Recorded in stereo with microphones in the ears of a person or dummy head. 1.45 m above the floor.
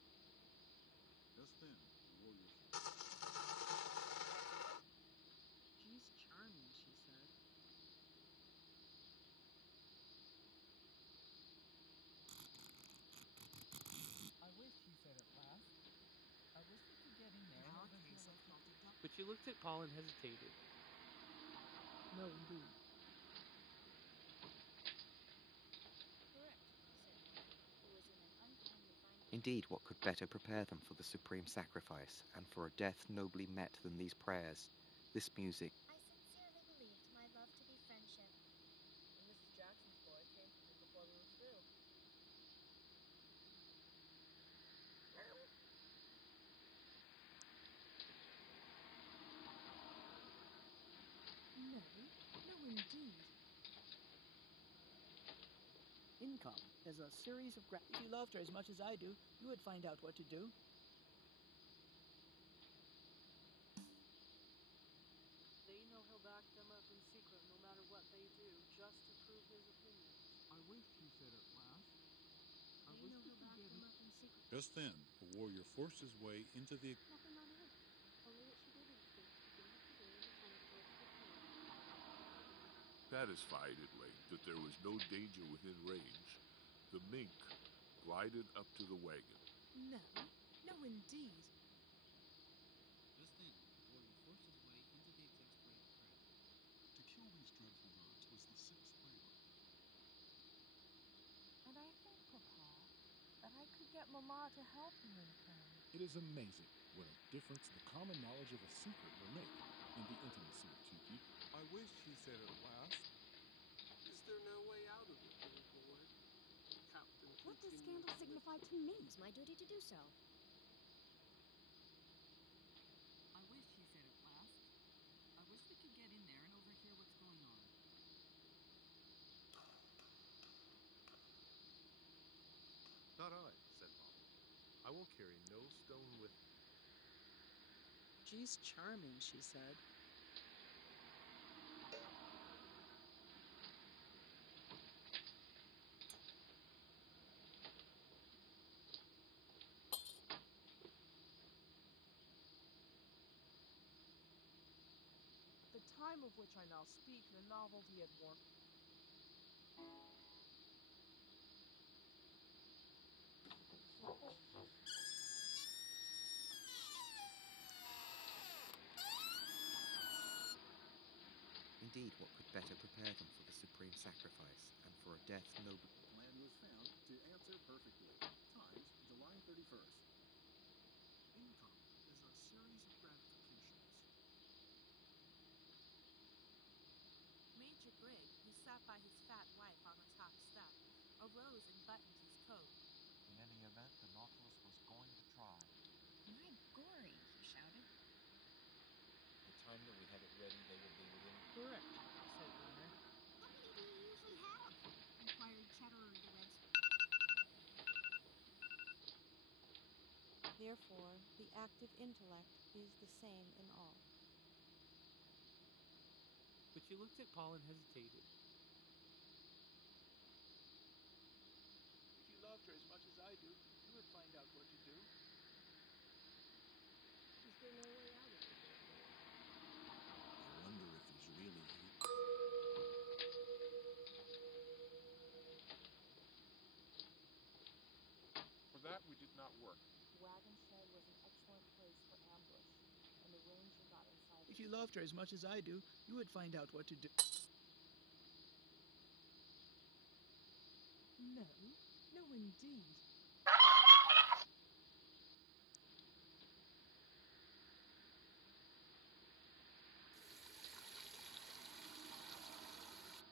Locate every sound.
1.4 s a man speaking: 75° left (ahead or behind)
2.7 s sawing: 85° left
5.8 s a woman speaking: centre (ahead or behind)
12.3 s a zipper: 35° right (ahead or behind)
14.4 s a man speaking: 35° left (ahead or behind)
17.5 s a woman speaking: 45° left (ahead or behind)
19.0 s a man speaking: 10° right (ahead or behind)
22.0 s a woman speaking: 25° right (ahead or behind)
26.3 s a woman speaking: 40° right (ahead or behind)
29.3 s a man speaking: 5° left (ahead or behind)
35.9 s a woman speaking: 60° right (ahead or behind)
39.2 s a woman speaking: 40° right (ahead or behind)
45.1 s a dog barking: 10° right (ahead or behind)
51.5 s a woman speaking: 60° right (ahead or behind)
56.2 s a man speaking: 20° right (ahead or behind)
57.9 s a man speaking: 35° right (ahead or behind)
63.8 s a snare drum: 85° right
65.6 s a woman speaking: 15° right (ahead or behind)
70.5 s a man speaking: 15° left (ahead or behind)
72.8 s a woman speaking: 85° left
74.5 s a man speaking: 40° right (ahead or behind)
77.1 s a woman speaking: 10° right (ahead or behind)
83.1 s a man speaking: 70° right (ahead or behind)
89.7 s a woman speaking: 60° right (ahead or behind)
93.2 s a man speaking: 45° right (ahead or behind)
97.0 s a man speaking: 40° left (ahead or behind)
101.7 s a woman speaking: 15° right (ahead or behind)
105.9 s a man speaking: 35° right (ahead or behind)
111.5 s a man speaking: 55° left (ahead or behind)
114.0 s a woman speaking: 75° left (ahead or behind)
117.4 s a woman speaking: 85° left
118.9 s a woman speaking: 65° left (ahead or behind)
123.3 s a man speaking: 50° right (ahead or behind)
129.5 s a gunshot: 75° left (ahead or behind)
133.2 s a man speaking: 55° right (ahead or behind)
138.3 s a woman speaking: 60° left (ahead or behind)
141.9 s a cowbell: 15° right (ahead or behind)
146.1 s dishes clattering: 75° right (ahead or behind)
149.9 s breaking glass: 30° left (ahead or behind)
155.6 s a woman speaking: 70° left (ahead or behind)
159.8 s a piano: 25° left (ahead or behind)
163.4 s a squeak: 30° left (ahead or behind)
171.8 s a man speaking: 55° right (ahead or behind)
176.0 s a man speaking: 85° right
181.3 s a man speaking: 85° right
187.6 s a woman speaking: 80° right
193.3 s a man speaking: 25° right (ahead or behind)
196.3 s a woman speaking: 45° right (ahead or behind)
199.4 s a man speaking: 35° left (ahead or behind)
201.5 s a woman speaking: 5° right (ahead or behind)
203.4 s a woman speaking: 75° right (ahead or behind)
206.7 s an alarm: 45° left (ahead or behind)
210.6 s a woman speaking: 35° right (ahead or behind)
216.8 s a man speaking: 45° right (ahead or behind)
222.2 s a man speaking: 5° right (ahead or behind)
227.4 s a woman speaking: 20° right (ahead or behind)
230.4 s a man speaking: 40° left (ahead or behind)
232.0 s a clink: 60° right (ahead or behind)
238.7 s a man speaking: 15° left (ahead or behind)
240.1 s a woman speaking: 30° right (ahead or behind)
244.5 s a man speaking: 60° right (ahead or behind)
247.2 s breaking glass: 70° right (ahead or behind)
251.2 s a woman speaking: 55° left (ahead or behind)
253.5 s a scream: 15° right (ahead or behind)
260.1 s a running tap: 5° right (ahead or behind)